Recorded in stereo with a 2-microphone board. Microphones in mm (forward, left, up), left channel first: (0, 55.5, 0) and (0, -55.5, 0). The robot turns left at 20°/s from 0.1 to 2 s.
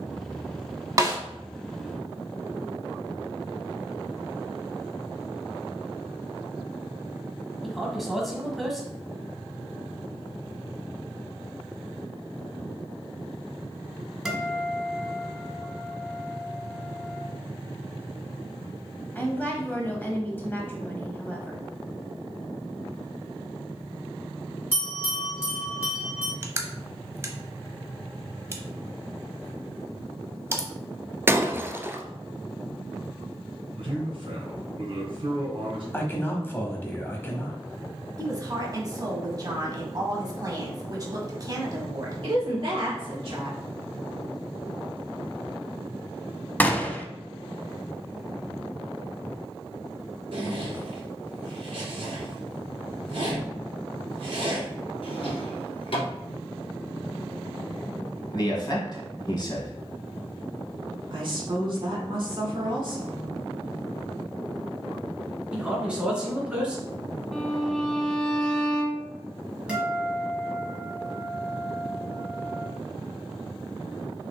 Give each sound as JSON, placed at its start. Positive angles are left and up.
{"t": 1.0, "sound": "a snare drum", "side_deg": -35, "distance_m": 0.7}
{"t": 7.6, "sound": "a man speaking", "side_deg": 0, "distance_m": 1.3}
{"t": 14.2, "sound": "a guitar", "side_deg": 0, "distance_m": 1.0}
{"t": 19.1, "sound": "a woman speaking", "side_deg": 15, "distance_m": 1.1}
{"t": 24.7, "sound": "a bell", "side_deg": -20, "distance_m": 2.5}
{"t": 26.4, "sound": "crushing", "side_deg": -25, "distance_m": 0.8}
{"t": 31.3, "sound": "breaking glass", "side_deg": -20, "distance_m": 0.5}
{"t": 33.8, "sound": "a man speaking", "side_deg": -55, "distance_m": 2.0}
{"t": 35.9, "sound": "a man speaking", "side_deg": 20, "distance_m": 1.1}
{"t": 38.2, "sound": "a woman speaking", "side_deg": -35, "distance_m": 1.5}
{"t": 42.2, "sound": "a woman speaking", "side_deg": -45, "distance_m": 2.5}
{"t": 46.6, "sound": "a gunshot", "side_deg": 15, "distance_m": 0.6}
{"t": 50.3, "sound": "a zipper", "side_deg": -50, "distance_m": 2.5}
{"t": 55.0, "sound": "a drawer", "side_deg": 65, "distance_m": 1.8}
{"t": 58.3, "sound": "a man speaking", "side_deg": 45, "distance_m": 1.6}
{"t": 61.1, "sound": "a woman speaking", "side_deg": -45, "distance_m": 2.5}
{"t": 65.5, "sound": "a man speaking", "side_deg": -10, "distance_m": 2.5}
{"t": 67.3, "sound": "a violin", "side_deg": 5, "distance_m": 0.6}
{"t": 69.7, "sound": "a guitar", "side_deg": -10, "distance_m": 1.6}